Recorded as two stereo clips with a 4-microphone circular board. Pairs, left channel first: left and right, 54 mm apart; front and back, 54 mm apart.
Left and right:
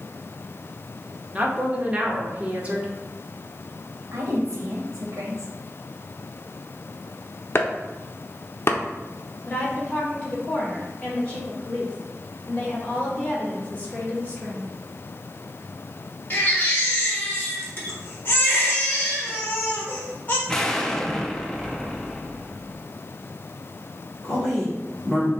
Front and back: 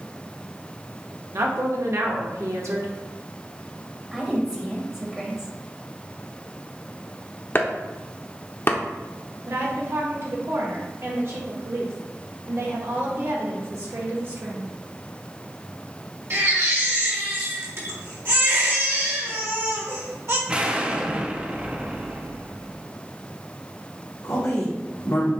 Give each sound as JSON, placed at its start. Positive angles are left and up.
{"t": 1.3, "sound": "a woman speaking", "azimuth_deg": -155, "distance_m": 1.1}
{"t": 4.1, "sound": "a woman speaking", "azimuth_deg": -95, "distance_m": 1.0}
{"t": 7.5, "sound": "chopping", "azimuth_deg": 45, "distance_m": 0.6}
{"t": 9.4, "sound": "a woman speaking", "azimuth_deg": 150, "distance_m": 1.9}
{"t": 16.3, "sound": "a baby crying", "azimuth_deg": 145, "distance_m": 1.4}
{"t": 20.5, "sound": "an explosion", "azimuth_deg": 155, "distance_m": 0.5}
{"t": 24.2, "sound": "a woman speaking", "azimuth_deg": -5, "distance_m": 1.2}